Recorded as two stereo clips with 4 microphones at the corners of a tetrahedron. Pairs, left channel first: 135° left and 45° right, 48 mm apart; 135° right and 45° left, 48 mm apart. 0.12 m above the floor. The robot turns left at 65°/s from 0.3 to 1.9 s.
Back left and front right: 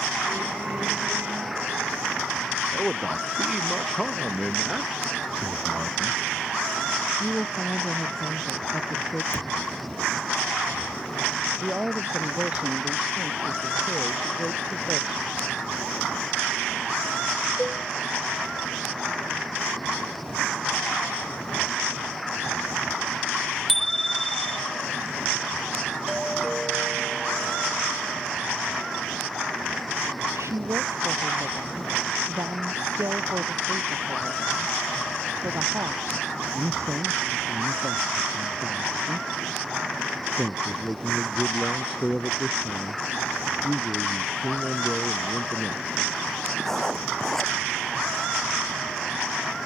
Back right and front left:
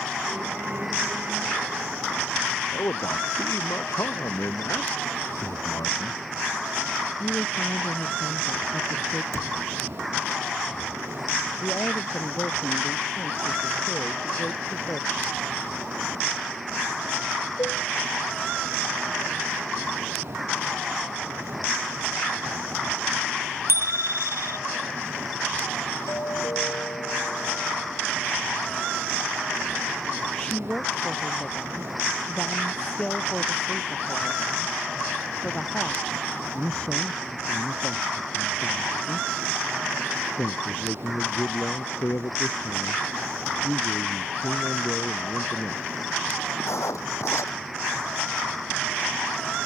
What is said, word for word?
Oh, daqui, Marcon, man. You will find in his center at the church. The art of converting these senses of joy to great perfection. She worked for her living, then still for the sake of her living, for the heart. Então, não faço Thanks for making a good long stay of it this time. Usually we clean one day and rinse them out.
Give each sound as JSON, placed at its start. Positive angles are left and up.
{"t": 2.7, "sound": "a man speaking", "azimuth_deg": -130}
{"t": 7.2, "sound": "a woman speaking", "azimuth_deg": -155}
{"t": 9.3, "sound": "a cupboard door", "azimuth_deg": -160}
{"t": 11.6, "sound": "a woman speaking", "azimuth_deg": -110}
{"t": 17.6, "sound": "dishes clattering", "azimuth_deg": -135}
{"t": 23.7, "sound": "a bicycle bell", "azimuth_deg": 50}
{"t": 26.1, "sound": "a doorbell", "azimuth_deg": -130}
{"t": 30.4, "sound": "a woman speaking", "azimuth_deg": -65}
{"t": 36.5, "sound": "a man speaking", "azimuth_deg": -60}
{"t": 40.4, "sound": "a man speaking", "azimuth_deg": -135}
{"t": 46.6, "sound": "writing", "azimuth_deg": -145}